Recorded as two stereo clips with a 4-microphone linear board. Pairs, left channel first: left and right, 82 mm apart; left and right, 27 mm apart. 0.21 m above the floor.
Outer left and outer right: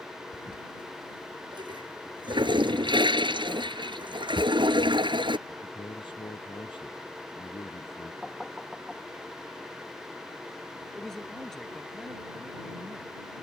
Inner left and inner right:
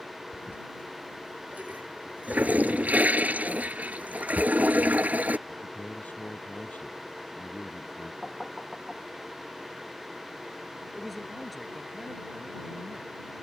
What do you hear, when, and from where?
0.3 s a toilet flushing: 70° right (ahead or behind)
5.5 s a man speaking: 75° left (ahead or behind)
8.2 s knocking: 5° right (ahead or behind)
10.9 s a man speaking: 5° left (ahead or behind)